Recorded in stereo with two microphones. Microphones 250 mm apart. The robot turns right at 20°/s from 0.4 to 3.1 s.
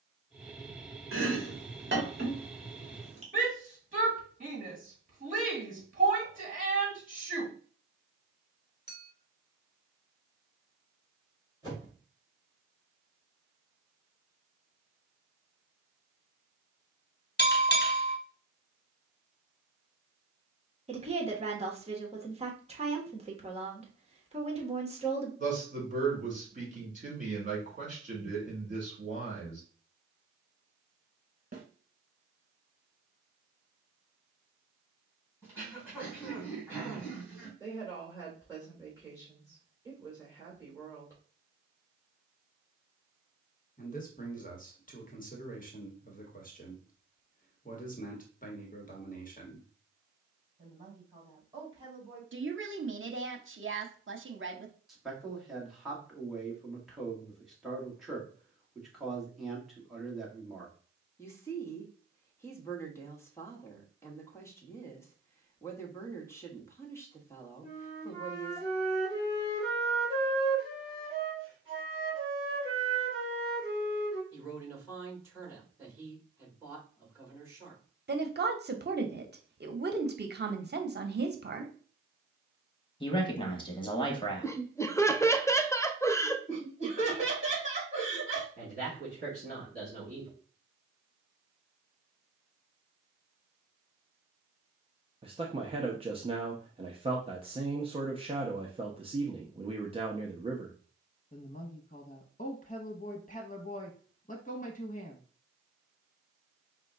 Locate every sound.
1.1 s chopping: 65° right (ahead or behind), 1.6 m; by 3.2 s 30° right (ahead or behind), 1.6 m
3.3 s a shout: 35° right (ahead or behind), 2 m
8.9 s a clink: 40° left (ahead or behind), 1.1 m
11.6 s a whoosh: 15° right (ahead or behind), 2.5 m
17.4 s a bell: 45° left (ahead or behind), 0.8 m
20.9 s a woman speaking: 25° right (ahead or behind), 1.1 m
25.4 s a man speaking: 35° right (ahead or behind), 2.5 m
31.5 s a snare drum: 35° right (ahead or behind), 1.4 m
35.4 s throat clearing: 10° right (ahead or behind), 3.5 m
37.6 s a woman speaking: 15° right (ahead or behind), 2.5 m
43.8 s a man speaking: 35° left (ahead or behind), 1.1 m
50.6 s a woman speaking: 25° right (ahead or behind), 3 m
52.3 s a woman speaking: 55° right (ahead or behind), 0.8 m
54.9 s a man speaking: centre (ahead or behind), 1.7 m
61.2 s a woman speaking: 10° left (ahead or behind), 1.2 m
67.6 s a flute: 20° right (ahead or behind), 3 m
74.3 s a man speaking: 10° right (ahead or behind), 2.5 m
78.1 s a woman speaking: 45° right (ahead or behind), 0.8 m
83.0 s a man speaking: 20° left (ahead or behind), 1.0 m
84.4 s laughter: 10° left (ahead or behind), 0.5 m
86.5 s laughter: 30° right (ahead or behind), 2.5 m
88.6 s a man speaking: 35° right (ahead or behind), 2.5 m
95.2 s a man speaking: 25° right (ahead or behind), 0.6 m
101.3 s a woman speaking: 35° left (ahead or behind), 0.7 m